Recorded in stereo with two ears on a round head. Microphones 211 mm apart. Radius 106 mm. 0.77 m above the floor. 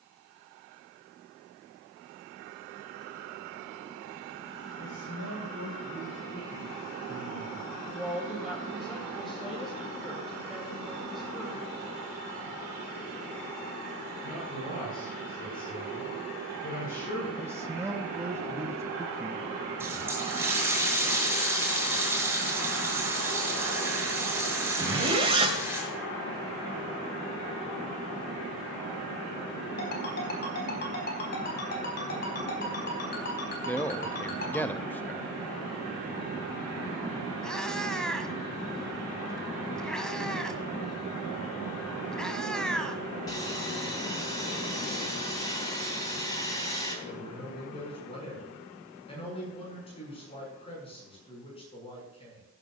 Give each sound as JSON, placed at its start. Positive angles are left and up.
{"t": 4.8, "sound": "a man speaking", "side_deg": 60, "distance_m": 6.0}
{"t": 7.8, "sound": "a woman speaking", "side_deg": 0, "distance_m": 3.5}
{"t": 14.2, "sound": "a man speaking", "side_deg": 40, "distance_m": 7.0}
{"t": 17.4, "sound": "a man speaking", "side_deg": -10, "distance_m": 0.6}
{"t": 19.8, "sound": "a running tap", "side_deg": -10, "distance_m": 7.0}
{"t": 24.8, "sound": "a zipper", "side_deg": -25, "distance_m": 1.7}
{"t": 29.8, "sound": "a ringtone", "side_deg": 45, "distance_m": 4.5}
{"t": 33.7, "sound": "a man speaking", "side_deg": 10, "distance_m": 0.6}
{"t": 37.4, "sound": "a cat meowing", "side_deg": 5, "distance_m": 1.1}
{"t": 43.3, "sound": "sawing", "side_deg": 15, "distance_m": 3.5}
{"t": 47.0, "sound": "a man speaking", "side_deg": 25, "distance_m": 7.0}